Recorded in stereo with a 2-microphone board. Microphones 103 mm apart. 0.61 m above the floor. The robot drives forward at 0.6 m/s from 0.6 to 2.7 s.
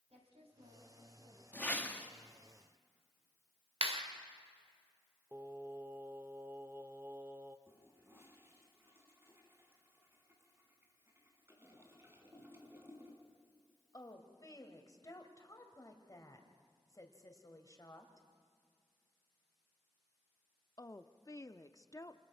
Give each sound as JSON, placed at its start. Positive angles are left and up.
{"t": 0.1, "sound": "a woman speaking", "side_deg": -80, "distance_m": 3.5}
{"t": 1.5, "sound": "a whoosh", "side_deg": 15, "distance_m": 1.2}
{"t": 3.8, "sound": "a clap", "side_deg": -65, "distance_m": 1.8}
{"t": 5.3, "sound": "singing", "side_deg": -20, "distance_m": 0.9}
{"t": 7.7, "sound": "a toilet flushing", "side_deg": -25, "distance_m": 3.5}
{"t": 13.9, "sound": "a woman speaking", "side_deg": 35, "distance_m": 2.5}
{"t": 20.8, "sound": "a woman speaking", "side_deg": 35, "distance_m": 0.8}